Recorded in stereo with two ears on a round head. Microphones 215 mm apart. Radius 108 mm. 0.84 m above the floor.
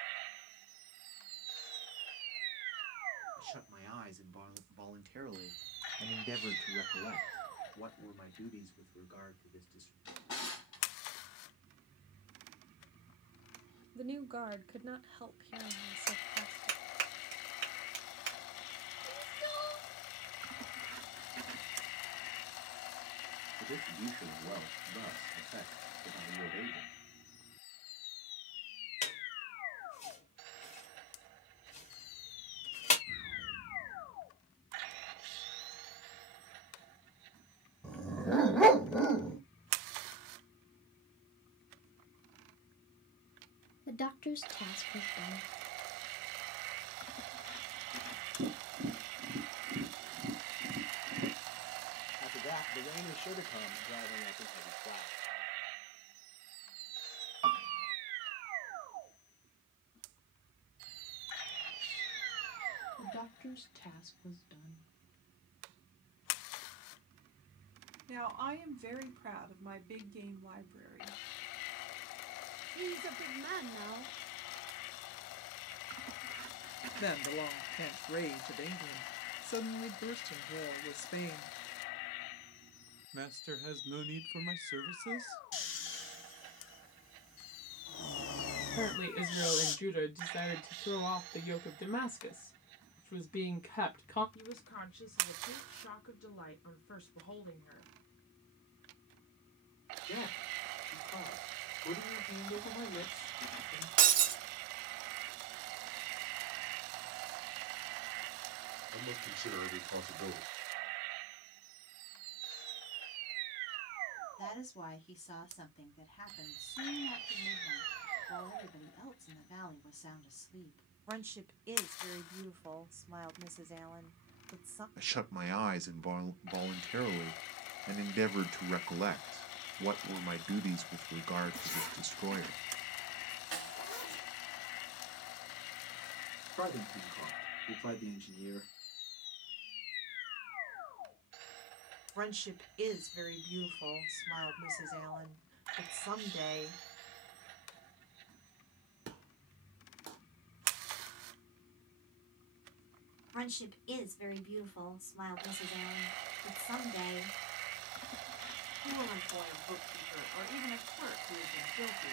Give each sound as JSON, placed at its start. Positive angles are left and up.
{"t": 3.4, "sound": "a man speaking", "side_deg": -50, "distance_m": 2.0}
{"t": 10.1, "sound": "a drawer", "side_deg": 65, "distance_m": 2.5}
{"t": 13.9, "sound": "a woman speaking", "side_deg": -20, "distance_m": 0.8}
{"t": 15.7, "sound": "a clap", "side_deg": -45, "distance_m": 2.0}
{"t": 19.1, "sound": "crying", "side_deg": 15, "distance_m": 0.8}
{"t": 23.6, "sound": "a man speaking", "side_deg": -30, "distance_m": 1.1}
{"t": 29.0, "sound": "a squeak", "side_deg": 30, "distance_m": 0.7}
{"t": 33.1, "sound": "an explosion", "side_deg": -80, "distance_m": 3.0}
{"t": 37.8, "sound": "a dog barking", "side_deg": 5, "distance_m": 1.2}
{"t": 43.9, "sound": "a woman speaking", "side_deg": 35, "distance_m": 0.7}
{"t": 48.4, "sound": "tapping", "side_deg": -40, "distance_m": 1.8}
{"t": 52.2, "sound": "a man speaking", "side_deg": 25, "distance_m": 0.6}
{"t": 57.4, "sound": "a piano", "side_deg": -20, "distance_m": 0.5}
{"t": 63.0, "sound": "a woman speaking", "side_deg": 40, "distance_m": 1.2}
{"t": 68.1, "sound": "a woman speaking", "side_deg": -40, "distance_m": 1.8}
{"t": 72.8, "sound": "a woman speaking", "side_deg": -40, "distance_m": 0.5}
{"t": 77.0, "sound": "a woman speaking", "side_deg": 45, "distance_m": 0.6}
{"t": 83.1, "sound": "a man speaking", "side_deg": -45, "distance_m": 0.6}
{"t": 85.5, "sound": "snoring", "side_deg": 55, "distance_m": 0.7}
{"t": 88.8, "sound": "a woman speaking", "side_deg": 35, "distance_m": 0.8}
{"t": 94.3, "sound": "a woman speaking", "side_deg": 55, "distance_m": 1.0}
{"t": 100.0, "sound": "a man speaking", "side_deg": 55, "distance_m": 1.9}
{"t": 104.0, "sound": "breaking glass", "side_deg": -35, "distance_m": 0.9}
{"t": 108.9, "sound": "a man speaking", "side_deg": -65, "distance_m": 2.5}
{"t": 114.4, "sound": "a woman speaking", "side_deg": 30, "distance_m": 1.8}
{"t": 121.1, "sound": "a woman speaking", "side_deg": -10, "distance_m": 0.7}
{"t": 125.0, "sound": "a man speaking", "side_deg": -45, "distance_m": 0.7}
{"t": 131.5, "sound": "a zipper", "side_deg": 50, "distance_m": 2.5}
{"t": 133.5, "sound": "a snare drum", "side_deg": -50, "distance_m": 2.5}
{"t": 136.6, "sound": "a man speaking", "side_deg": 60, "distance_m": 1.7}
{"t": 142.2, "sound": "a woman speaking", "side_deg": -55, "distance_m": 1.6}
{"t": 149.1, "sound": "an explosion", "side_deg": -45, "distance_m": 1.4}
{"t": 153.3, "sound": "a woman speaking", "side_deg": 60, "distance_m": 1.9}
{"t": 158.8, "sound": "a woman speaking", "side_deg": -75, "distance_m": 2.0}